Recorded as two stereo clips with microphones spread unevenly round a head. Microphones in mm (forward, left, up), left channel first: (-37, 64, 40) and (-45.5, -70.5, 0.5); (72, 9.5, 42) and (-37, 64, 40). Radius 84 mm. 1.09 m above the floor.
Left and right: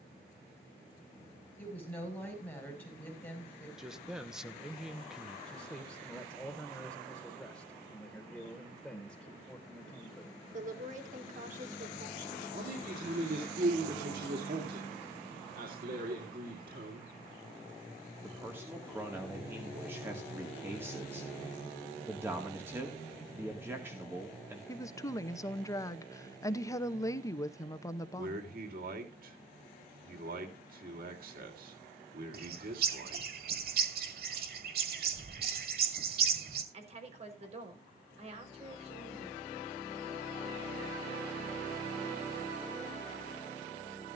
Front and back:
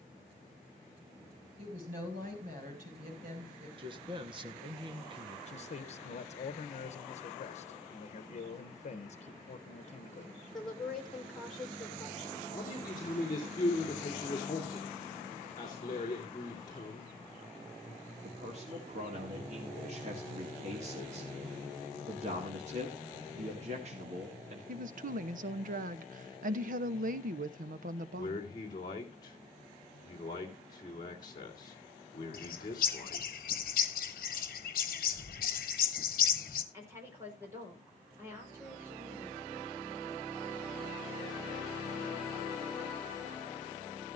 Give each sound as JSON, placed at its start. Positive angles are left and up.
{"t": 1.6, "sound": "a woman speaking", "azimuth_deg": 165, "distance_m": 6.5}
{"t": 3.8, "sound": "a man speaking", "azimuth_deg": -165, "distance_m": 1.2}
{"t": 5.5, "sound": "a man speaking", "azimuth_deg": -10, "distance_m": 0.9}
{"t": 10.5, "sound": "a woman speaking", "azimuth_deg": -115, "distance_m": 4.0}
{"t": 12.5, "sound": "a man speaking", "azimuth_deg": -90, "distance_m": 3.5}
{"t": 18.2, "sound": "a man speaking", "azimuth_deg": -165, "distance_m": 2.0}
{"t": 24.7, "sound": "a woman speaking", "azimuth_deg": 160, "distance_m": 0.9}
{"t": 28.2, "sound": "a man speaking", "azimuth_deg": -90, "distance_m": 3.5}
{"t": 32.3, "sound": "a bird", "azimuth_deg": -55, "distance_m": 1.7}
{"t": 36.7, "sound": "a woman speaking", "azimuth_deg": -135, "distance_m": 4.5}